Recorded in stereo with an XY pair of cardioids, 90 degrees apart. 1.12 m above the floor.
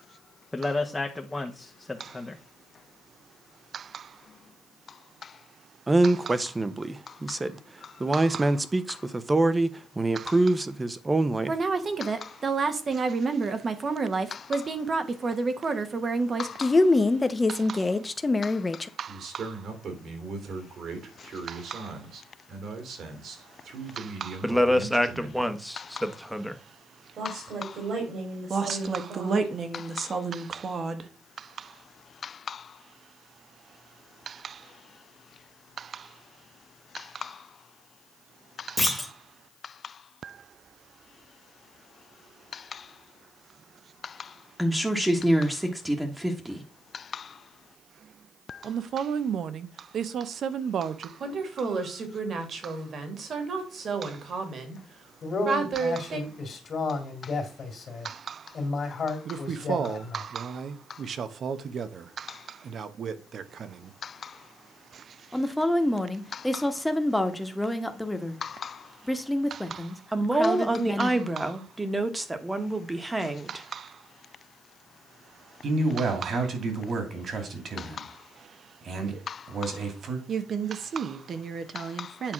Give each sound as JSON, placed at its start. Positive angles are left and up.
{"t": 0.5, "sound": "a man speaking", "azimuth_deg": 20, "distance_m": 1.0}
{"t": 5.9, "sound": "a man speaking", "azimuth_deg": -20, "distance_m": 0.9}
{"t": 11.5, "sound": "a woman speaking", "azimuth_deg": -40, "distance_m": 1.1}
{"t": 16.6, "sound": "a woman speaking", "azimuth_deg": 25, "distance_m": 0.9}
{"t": 19.0, "sound": "a man speaking", "azimuth_deg": -65, "distance_m": 3.0}
{"t": 24.4, "sound": "a man speaking", "azimuth_deg": 0, "distance_m": 1.1}
{"t": 27.2, "sound": "a woman speaking", "azimuth_deg": -65, "distance_m": 3.5}
{"t": 28.5, "sound": "a woman speaking", "azimuth_deg": -45, "distance_m": 1.6}
{"t": 38.8, "sound": "a clunk", "azimuth_deg": 10, "distance_m": 1.6}
{"t": 44.6, "sound": "a woman speaking", "azimuth_deg": -5, "distance_m": 1.4}
{"t": 48.6, "sound": "a woman speaking", "azimuth_deg": -65, "distance_m": 0.9}
{"t": 51.2, "sound": "a woman speaking", "azimuth_deg": -55, "distance_m": 2.5}
{"t": 55.2, "sound": "a man speaking", "azimuth_deg": 55, "distance_m": 2.5}
{"t": 59.2, "sound": "a man speaking", "azimuth_deg": -55, "distance_m": 1.0}
{"t": 65.3, "sound": "a woman speaking", "azimuth_deg": 10, "distance_m": 1.4}
{"t": 70.1, "sound": "a woman speaking", "azimuth_deg": -15, "distance_m": 1.4}
{"t": 75.6, "sound": "a man speaking", "azimuth_deg": -55, "distance_m": 3.0}
{"t": 80.3, "sound": "a woman speaking", "azimuth_deg": -60, "distance_m": 1.1}